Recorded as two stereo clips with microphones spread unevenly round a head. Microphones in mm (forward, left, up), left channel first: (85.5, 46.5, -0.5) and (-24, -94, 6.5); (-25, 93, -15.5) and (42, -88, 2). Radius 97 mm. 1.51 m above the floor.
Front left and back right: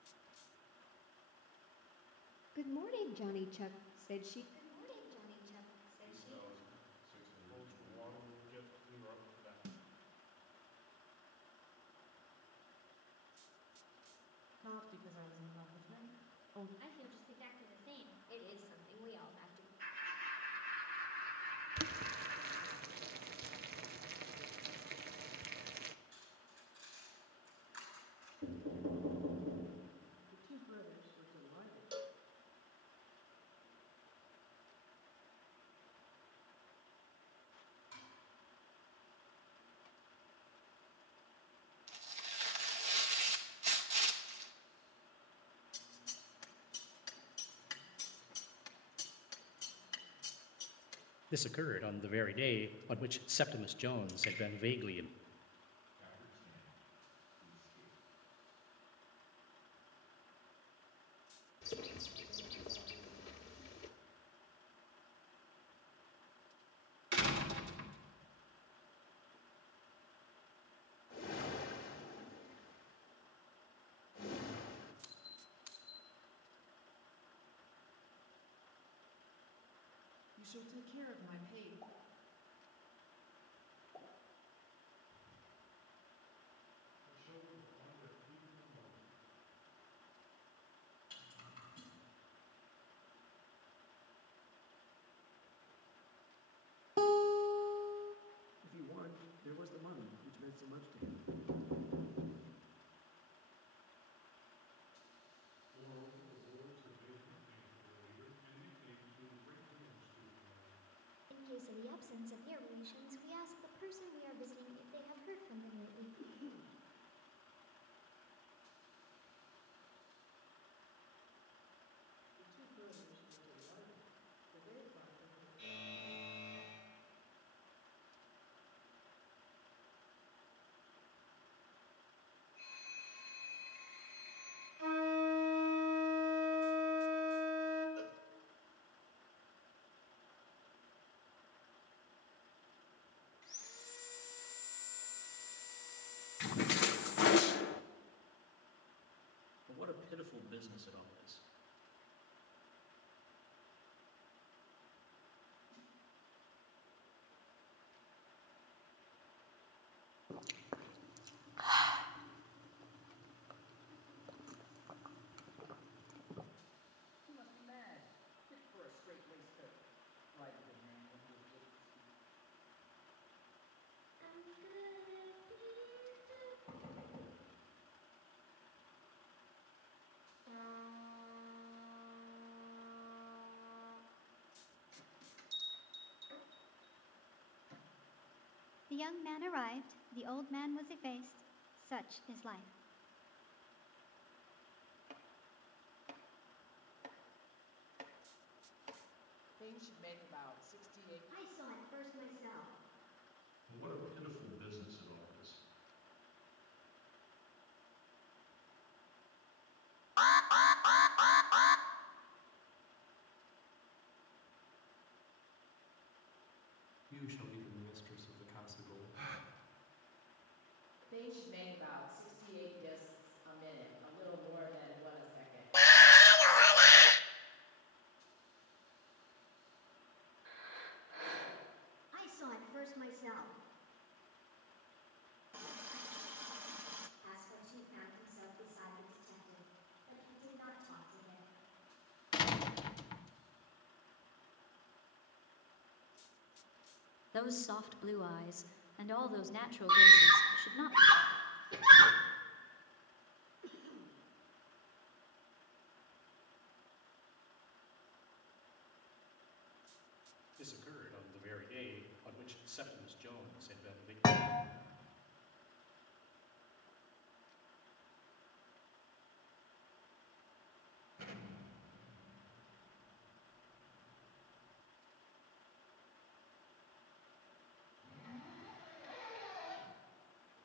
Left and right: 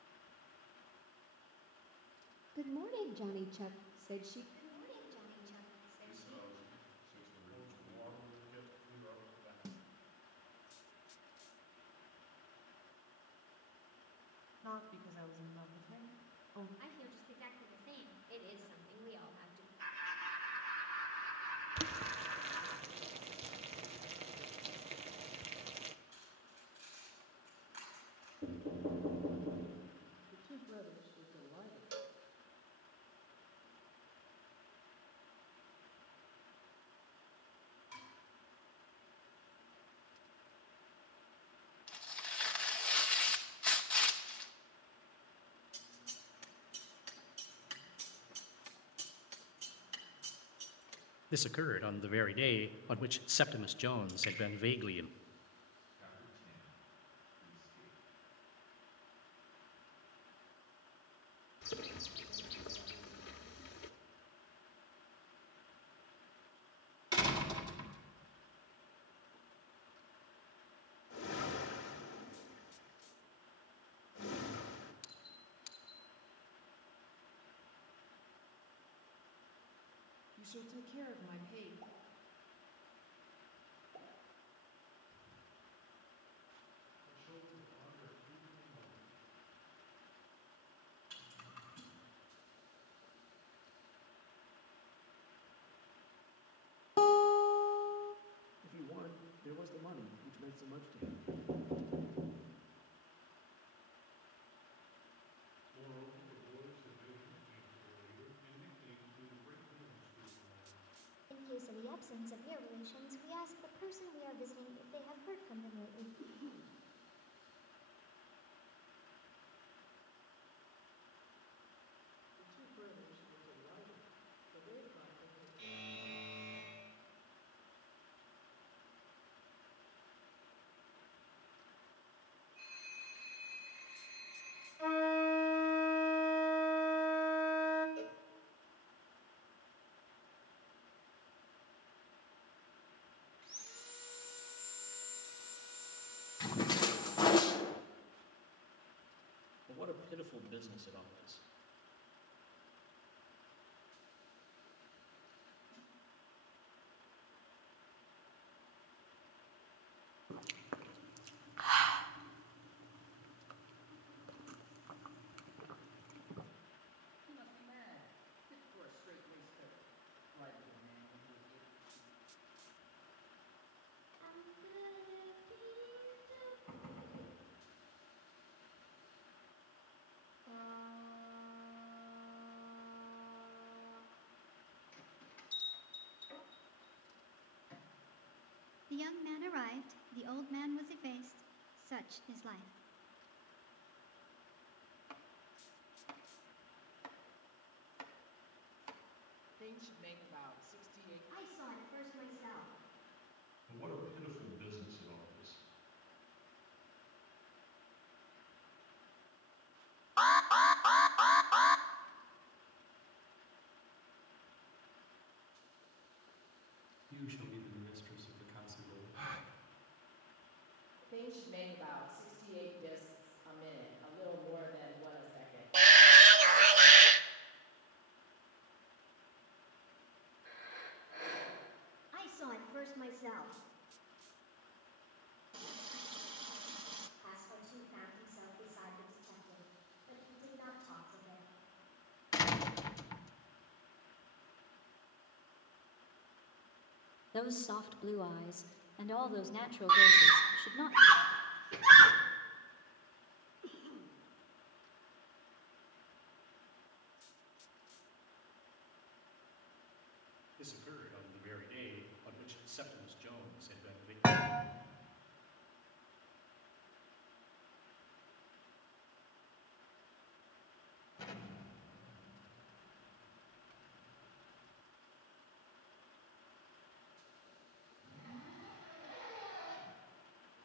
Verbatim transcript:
Good morning, Johnny Chuck, said she. Good morning, Johnny Chuck, said she. How much water will get clear up to that? Not because I was in love with him. Oh, I feel just exactly the same. It is something we all have to. The two brothers were delighted. This occurred on the very day on which Septimus Jones had been vaguely in. Chapter ten. You shall take care of my pig. The children will honor their fleeting moment. If he won, there was the money, which meant so much to him. Moreover, the boys had made a nickname for their leader, and nicknames mean a great deal in Squeakland. In case of the absence of near relations, we ask the person we are visiting if they have heard from him lately. The two brothers were delighted, for they thought they had. What a pitiful business it all is. He must be mad, fit for a straight waistcoat, cried the good man when he was able to speak. I'm gonna give to... The young man arrived, the old man was effaced. Such is life. Things should make about sixty-eight. I saw it first myself. But what a pitiful business it all is. You shall be the mistress of the castle gold. Things should make about sixty-eight discs a minute, a little more than one a second. I saw it first myself. Passepartout found himself beside the detective, but he did not talk to him. Those soft blue eyes and all those natural graces should not be. This occurred on the very day on which Septimus Jones had been vacated.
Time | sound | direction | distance
2.5 | a woman speaking | 5° left | 0.6 m
4.5 | a woman speaking | 45° right | 5 m
6.0 | a man speaking | 70° right | 6 m
7.5 | a man speaking | 45° right | 4.5 m
9.7 | a snare drum | 145° right | 0.6 m
14.6 | a woman speaking | 65° right | 1.8 m
16.8 | a woman speaking | 70° right | 2.5 m
18.3 | a woman speaking | 20° right | 2.5 m
19.8 | laughter | 90° right | 3.5 m
21.8 | boiling | 120° right | 0.5 m
26.1 | cutlery clinking | 125° right | 6 m
28.4 | knocking | 115° right | 3 m
30.3 | a woman speaking | 140° right | 1.4 m
31.9 | a cowbell | 65° right | 0.6 m
37.9 | dishes clattering | 120° right | 5.5 m
41.9 | tearing paper | 160° right | 0.9 m
45.7 | scissors | 15° right | 1.6 m
51.3 | a man speaking | 100° left | 0.6 m
54.1 | dripping | 20° right | 3.5 m
56.0 | a man speaking | 75° right | 6.5 m
61.6 | a bird | 100° left | 1.3 m
67.1 | a door slam | 135° right | 1.8 m
71.1 | a whoosh | 95° left | 1.4 m
75.0 | a squeak | 155° left | 1.0 m
80.4 | a woman speaking | 120° right | 2.5 m
81.8 | a pop | 35° right | 4.5 m
85.1 | a toilet flushing | 75° right | 4.5 m
87.0 | a man speaking | 95° right | 6.5 m
91.1 | a rattle | 65° right | 5.5 m
97.0 | a guitar | 175° left | 1.0 m
98.6 | a man speaking | 120° right | 1.6 m
101.0 | knocking | 130° right | 0.6 m
105.7 | a man speaking | 110° right | 5.5 m
111.3 | a woman speaking | 170° right | 1.2 m
116.2 | a cough | 80° right | 6.5 m
122.4 | a woman speaking | 90° right | 3.5 m
125.6 | a buzzer | 105° right | 6.5 m
132.6 | a phone ringing | 80° right | 6 m
134.8 | a flute | 150° right | 2.0 m
138.0 | a cowbell | 130° right | 0.7 m
143.4 | sawing | 15° right | 2.5 m
146.4 | a splash | 40° left | 0.6 m
149.7 | a man speaking | 125° right | 2.0 m
155.7 | a snare drum | 110° right | 4 m
160.3 | a pop | 60° right | 0.7 m
167.3 | a man speaking | 20° right | 2.5 m
174.2 | singing | 95° right | 0.7 m
176.7 | knocking | 70° right | 5 m
180.5 | a trumpet | 100° right | 2.5 m
184.9 | a bell | 165° right | 0.9 m
188.9 | a woman speaking | 30° right | 0.6 m
195.1 | chopping | 75° right | 1.1 m
199.5 | a woman speaking | 20° right | 1.8 m
201.3 | a woman speaking | 80° right | 3 m
203.7 | a man speaking | 115° right | 8 m
210.2 | an alarm | 25° left | 0.9 m
217.1 | a man speaking | 20° right | 4.5 m
219.1 | a gasp | 100° right | 1.3 m
221.0 | a woman speaking | 110° right | 3.5 m
225.7 | a shout | 25° right | 0.6 m
230.4 | breathing | 120° right | 2.5 m
232.1 | a woman speaking | 110° right | 3.5 m
235.5 | a running tap | 65° right | 0.8 m
237.2 | a woman speaking | 95° right | 4.5 m
242.3 | a door slam | 60° left | 0.5 m
247.3 | a woman speaking | 45° left | 1.0 m
249.9 | a scream | 60° right | 1.4 m
253.6 | a cough | 95° right | 2 m
260.6 | a man speaking | 45° right | 3.5 m
264.2 | a thud | 5° right | 0.9 m
271.2 | an explosion | 175° right | 1.3 m
278.0 | a zipper | 35° right | 5 m